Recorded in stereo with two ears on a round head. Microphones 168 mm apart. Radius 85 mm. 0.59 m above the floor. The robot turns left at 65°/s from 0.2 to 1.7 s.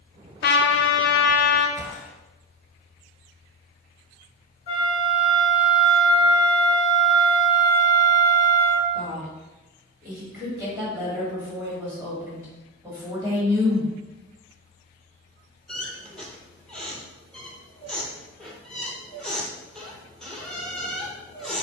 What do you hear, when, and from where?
0.4 s a trumpet: 120° left, 0.6 m; by 1.7 s 35° left, 0.6 m
1.8 s a gunshot: 75° left (ahead or behind), 1.1 m
4.7 s a flute: 55° left (ahead or behind), 1.8 m
8.9 s a woman speaking: 5° left (ahead or behind), 1.5 m
15.7 s a squeak: 5° left (ahead or behind), 1.0 m